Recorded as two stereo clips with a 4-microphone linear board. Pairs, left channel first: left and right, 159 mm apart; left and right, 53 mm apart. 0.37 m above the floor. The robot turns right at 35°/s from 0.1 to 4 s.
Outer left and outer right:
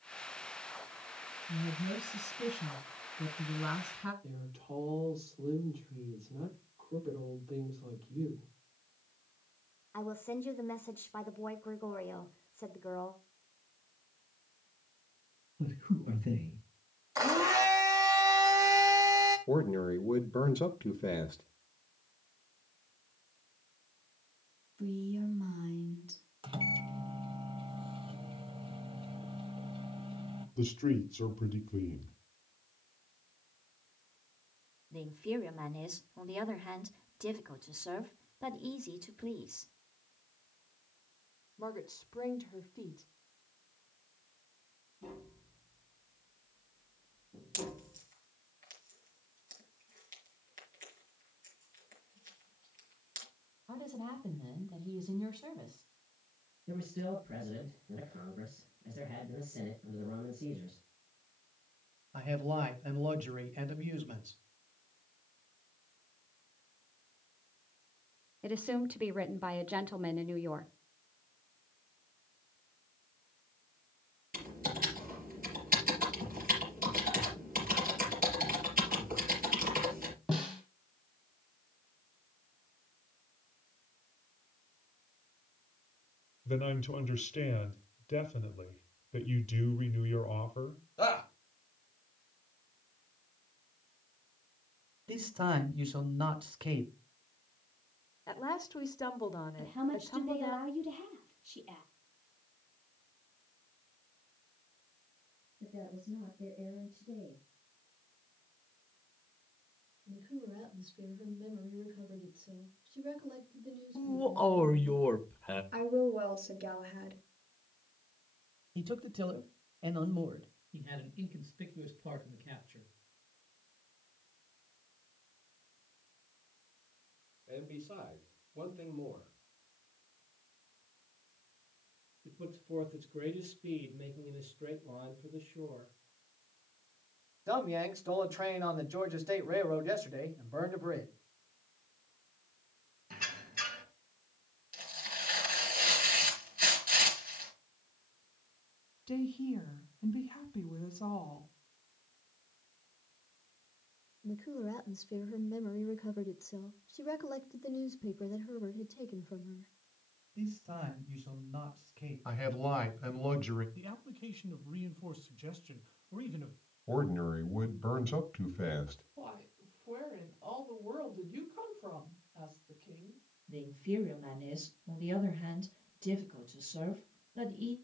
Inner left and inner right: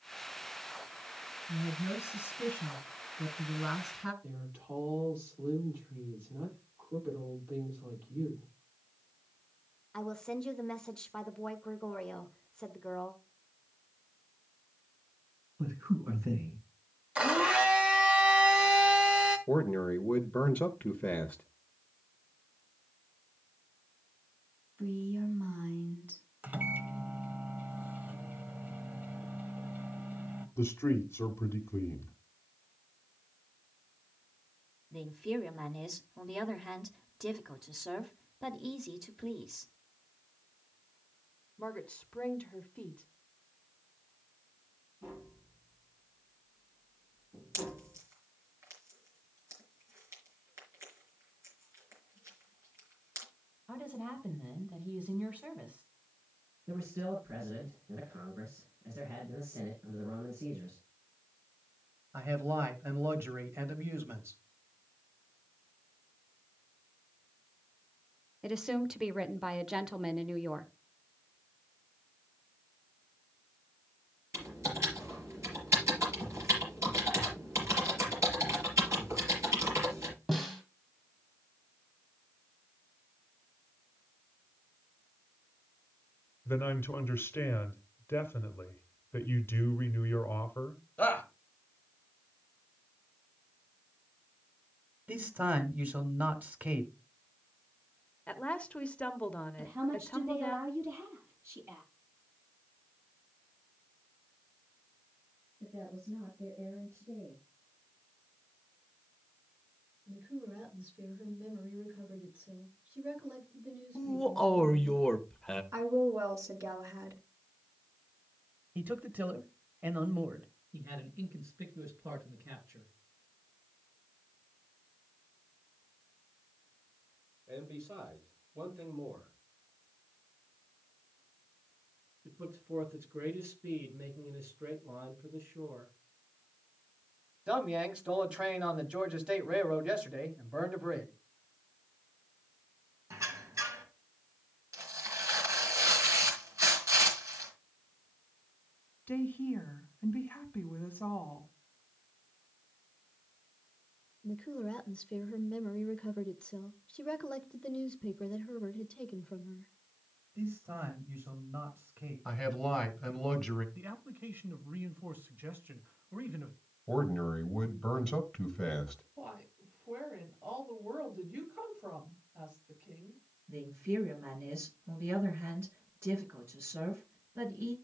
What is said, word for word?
I had no suspicion that for the last half. They are tall, slim trees, not crooked old things like you. I will send you the message by the boy Gregorio, said the girl. But who are they? Ordinary wood burns up too fast. Free your mind. The streets are pretty clean. The inferior man is, on the other hand, difficult to serve, but easy to please. Margaret sprang to her feet. How does it happen, then, that he is in your service? There was still a president and a Congress, as there had been a Senate under the Roman Caesars. I have life and luxury and amusements. It assumed to be written by a gentleman in New York. Then I'm to understand, definitely, that you do renew your offer? Ah! This time you shall not escape. At last we stumbled on it. But how much do they allow you to have? She asked. But that was not their errand today. In a cooler atmosphere, her memory recovered itself. She recollected the news. Who are your pet? I will well, said Galahad. He took the tiller and unmoored. He had an inconspicuous part in the capture. And besides, one thing more. It puts forth its greatest speed, making it a straight line for the shore. Dumb Yang stole a train on the Georgia State Railroad yesterday and burned a bridge. Stay here and be happy with us all. In the cooler atmosphere, her memory recovered itself. She recollected the newspaper that Herbert had taken from her. This time you shall not escape. I have life and luxury. The application of reinforced suggestion, or even of ordinary wood burns up too fast. Why, where in all the world did you come from? Asked the king. The inferior man is, on the other hand, difficult to serve, but easy.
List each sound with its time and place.
1.5 s a woman speaking: 105° left, 3.5 m; by 4.1 s 170° right, 3.5 m
4.2 s a woman speaking: 40° right (ahead or behind), 8.5 m
9.9 s a woman speaking: 15° left (ahead or behind), 1.2 m
15.6 s a man speaking: 60° right (ahead or behind), 4.5 m
17.1 s a blender: 20° right (ahead or behind), 1.5 m
19.5 s a man speaking: 25° left (ahead or behind), 0.9 m
24.8 s a woman speaking: 40° right (ahead or behind), 3.5 m
26.4 s a microwave: 35° right (ahead or behind), 1.1 m
30.6 s a man speaking: 45° left (ahead or behind), 1.3 m
34.9 s a woman speaking: 5° right (ahead or behind), 1.0 m
41.6 s a woman speaking: 25° left (ahead or behind), 1.0 m
45.0 s tapping: 50° right (ahead or behind), 7 m
47.5 s a pop: 60° right (ahead or behind), 4.5 m
53.7 s a woman speaking: 25° right (ahead or behind), 1.8 m
56.7 s a man speaking: 60° right (ahead or behind), 4.5 m
62.1 s a man speaking: 55° right (ahead or behind), 2.5 m
68.4 s a woman speaking: 10° right (ahead or behind), 0.8 m
74.3 s typing on a keyboard: 65° right (ahead or behind), 4.5 m
80.3 s a snare drum: 5° right (ahead or behind), 2.5 m
86.5 s a man speaking: 50° left (ahead or behind), 1.5 m
91.0 s a shout: 25° left (ahead or behind), 1.7 m
95.1 s a man speaking: 35° right (ahead or behind), 1.8 m
98.3 s a woman speaking: 25° left (ahead or behind), 1.0 m
99.6 s a woman speaking: 50° right (ahead or behind), 8 m
105.6 s a woman speaking: 60° right (ahead or behind), 5 m
110.1 s a woman speaking: 30° right (ahead or behind), 6.5 m
114.0 s a man speaking: 10° left (ahead or behind), 1.1 m
115.7 s a woman speaking: 75° right (ahead or behind), 3.5 m
118.8 s a man speaking: 35° right (ahead or behind), 1.3 m
120.7 s a man speaking: 55° right (ahead or behind), 5 m
127.5 s a man speaking: 55° right (ahead or behind), 7 m
132.2 s a man speaking: 50° right (ahead or behind), 4 m
137.5 s a man speaking: 20° right (ahead or behind), 2.5 m
143.1 s a squeak: 65° right (ahead or behind), 2 m
144.7 s tearing paper: 65° right (ahead or behind), 4 m
149.1 s a woman speaking: 30° left (ahead or behind), 1.7 m
154.2 s a woman speaking: 20° left (ahead or behind), 0.8 m
160.3 s a man speaking: 45° right (ahead or behind), 2.5 m
162.2 s a man speaking: 5° left (ahead or behind), 2.5 m
163.8 s a man speaking: 40° right (ahead or behind), 1.8 m
166.9 s a man speaking: 5° left (ahead or behind), 2 m
169.2 s a woman speaking: 30° right (ahead or behind), 7.5 m
173.5 s a woman speaking: 55° right (ahead or behind), 5.5 m